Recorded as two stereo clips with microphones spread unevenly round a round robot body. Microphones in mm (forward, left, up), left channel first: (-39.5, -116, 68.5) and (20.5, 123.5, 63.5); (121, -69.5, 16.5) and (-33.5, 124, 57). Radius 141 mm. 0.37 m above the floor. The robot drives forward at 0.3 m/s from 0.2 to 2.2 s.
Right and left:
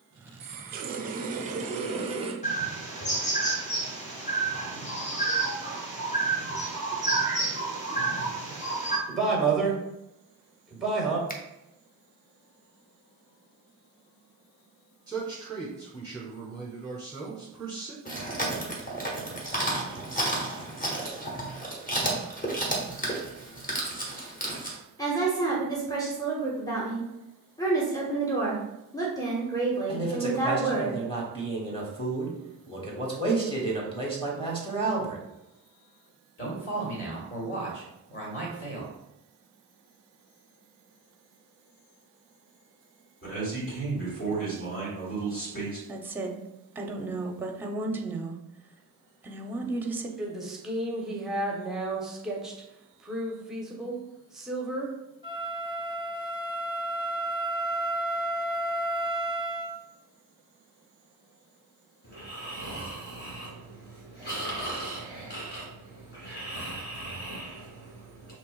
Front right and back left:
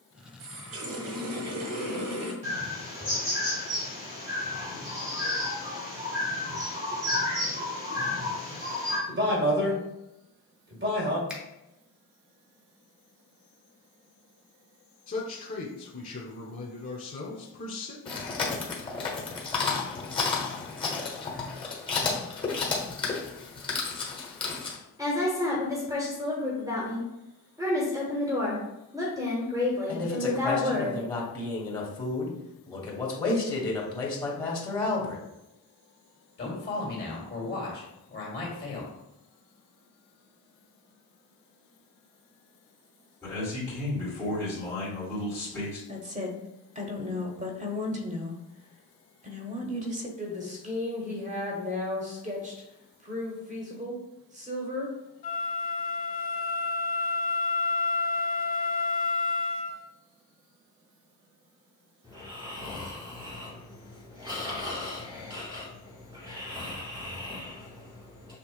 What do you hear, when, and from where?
0.4 s a running tap: 105° left, 0.8 m; by 2.3 s 140° left, 1.1 m
2.4 s a bird: 165° right, 1.1 m
9.1 s a man speaking: 165° left, 1.6 m
11.3 s a finger snap: 135° right, 0.9 m
15.1 s a man speaking: 25° right, 1.1 m
18.1 s chewing: 85° right, 1.3 m
25.0 s a woman speaking: 155° right, 1.1 m
29.9 s a man speaking: 60° right, 1.4 m
36.4 s a man speaking: 80° right, 2 m
43.2 s a man speaking: 125° right, 2.5 m
45.9 s a woman speaking: 140° left, 0.8 m
50.2 s a woman speaking: 155° left, 1.0 m
55.2 s a flute: 30° right, 0.8 m
62.0 s snoring: 155° right, 1.8 m